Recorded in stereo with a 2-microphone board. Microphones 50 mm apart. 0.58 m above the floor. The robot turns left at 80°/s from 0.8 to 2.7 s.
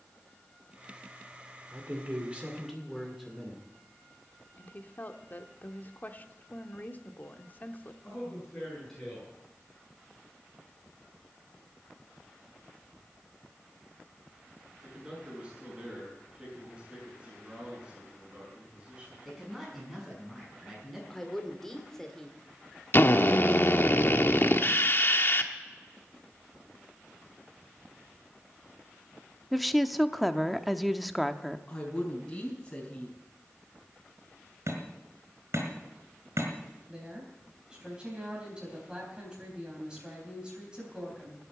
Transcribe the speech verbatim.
I could do seventy words a minute. And he felt that though his questions were unreasonable and senseless. How about the fairy tale? The conductor was still there, taking his tickets and growling something about imposition. They could not enough admire the magnificent... I would indeed, said he. If she is so clever as you describe her. I would indeed, said he. There, stretching out into the flat country beyond the straggling streets of Gorkum,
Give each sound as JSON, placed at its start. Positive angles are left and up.
{"t": 1.7, "sound": "a man speaking", "azimuth_deg": -100, "distance_m": 2.0}
{"t": 4.6, "sound": "a woman speaking", "side_deg": 40, "distance_m": 1.1}
{"t": 8.0, "sound": "a man speaking", "side_deg": 10, "distance_m": 6.5}
{"t": 14.8, "sound": "a man speaking", "side_deg": -15, "distance_m": 6.5}
{"t": 19.2, "sound": "a man speaking", "side_deg": 0, "distance_m": 6.0}
{"t": 21.1, "sound": "a woman speaking", "side_deg": 10, "distance_m": 2.0}
{"t": 22.9, "sound": "a drill", "side_deg": 50, "distance_m": 1.0}
{"t": 29.5, "sound": "a woman speaking", "side_deg": 0, "distance_m": 0.7}
{"t": 31.7, "sound": "a woman speaking", "side_deg": 15, "distance_m": 3.5}
{"t": 34.7, "sound": "hammering", "side_deg": -70, "distance_m": 4.5}
{"t": 36.9, "sound": "a woman speaking", "side_deg": -15, "distance_m": 3.5}